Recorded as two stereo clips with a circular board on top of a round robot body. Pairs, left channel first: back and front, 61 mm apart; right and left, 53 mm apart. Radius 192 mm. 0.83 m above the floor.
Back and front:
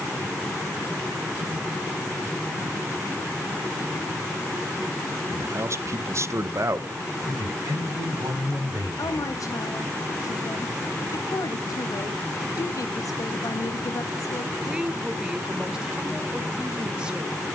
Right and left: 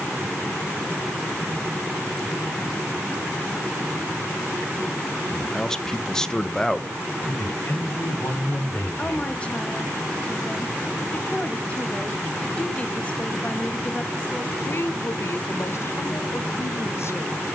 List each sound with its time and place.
5.3 s a man speaking: 15° right, 0.9 m
7.2 s a man speaking: 40° right, 4 m
9.0 s a woman speaking: 155° right, 1.1 m
14.6 s a woman speaking: 75° right, 1.1 m